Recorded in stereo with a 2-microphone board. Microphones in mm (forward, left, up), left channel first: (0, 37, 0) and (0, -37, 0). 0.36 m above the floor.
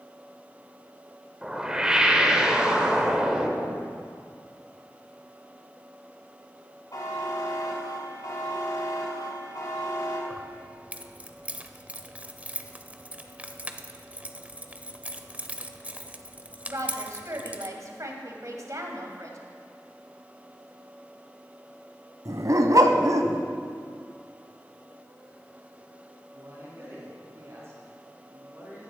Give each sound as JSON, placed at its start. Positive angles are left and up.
{"t": 1.4, "sound": "a whoosh", "side_deg": -10, "distance_m": 1.3}
{"t": 6.9, "sound": "a buzzer", "side_deg": 60, "distance_m": 4.0}
{"t": 10.3, "sound": "keys jangling", "side_deg": -20, "distance_m": 0.8}
{"t": 16.7, "sound": "a woman speaking", "side_deg": -50, "distance_m": 2.0}
{"t": 22.2, "sound": "a dog barking", "side_deg": -60, "distance_m": 1.0}
{"t": 26.3, "sound": "a man speaking", "side_deg": -40, "distance_m": 4.5}